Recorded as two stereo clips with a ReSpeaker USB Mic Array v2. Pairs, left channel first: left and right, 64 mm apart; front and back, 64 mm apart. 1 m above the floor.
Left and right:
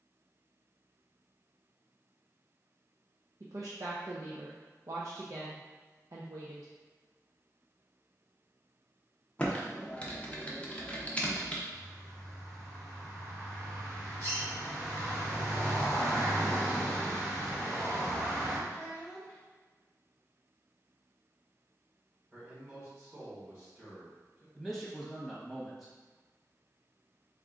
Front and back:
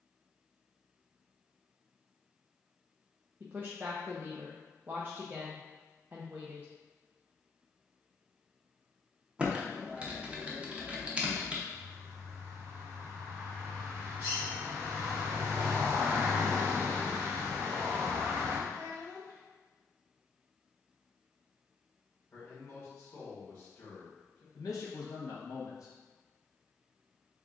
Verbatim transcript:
He pushed back the lever, watched again, and waited. Brown? Her inmost soul was stirred. The Mystic was done in a moment.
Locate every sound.
3.4 s a woman speaking: 120° right, 0.5 m
9.4 s typing on a keyboard: 135° left, 0.7 m
11.7 s a bird: 125° right, 1.8 m
18.7 s a child speaking: 150° right, 1.7 m
22.3 s a man speaking: 50° right, 1.5 m
24.6 s a man speaking: 5° right, 1.0 m